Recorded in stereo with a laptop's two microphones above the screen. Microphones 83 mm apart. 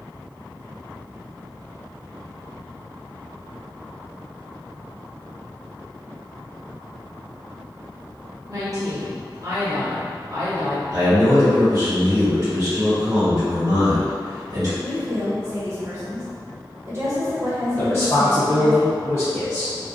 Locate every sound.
8.5 s a woman speaking: 45° right (ahead or behind), 1.5 m
10.9 s a man speaking: 40° right (ahead or behind), 1.5 m
14.8 s a woman speaking: 30° right (ahead or behind), 1.6 m
17.8 s a man speaking: 30° left (ahead or behind), 0.6 m